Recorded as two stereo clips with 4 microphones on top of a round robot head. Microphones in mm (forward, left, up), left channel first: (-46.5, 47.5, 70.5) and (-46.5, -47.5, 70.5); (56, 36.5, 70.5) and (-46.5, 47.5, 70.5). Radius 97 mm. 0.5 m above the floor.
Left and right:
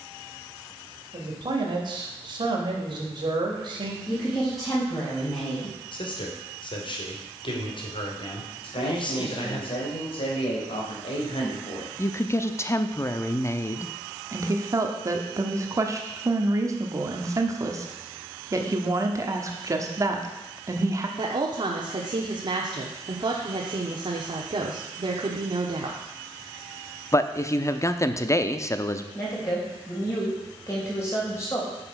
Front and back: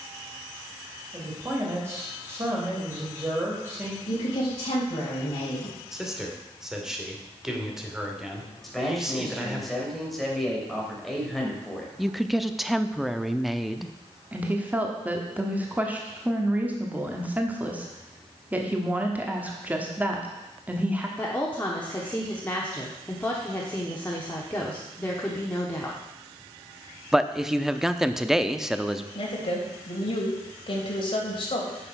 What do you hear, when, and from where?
1.1 s a man speaking: 120° right, 3 m
4.1 s a woman speaking: 35° left, 4 m
5.9 s a man speaking: 90° left, 2.5 m
8.6 s a man speaking: 80° left, 3.5 m
12.0 s a woman speaking: 85° left, 0.7 m
14.3 s a woman speaking: 120° right, 1.3 m
21.2 s a woman speaking: 75° right, 1.2 m
27.1 s a man speaking: 90° left, 0.8 m
29.1 s a woman speaking: 25° left, 3 m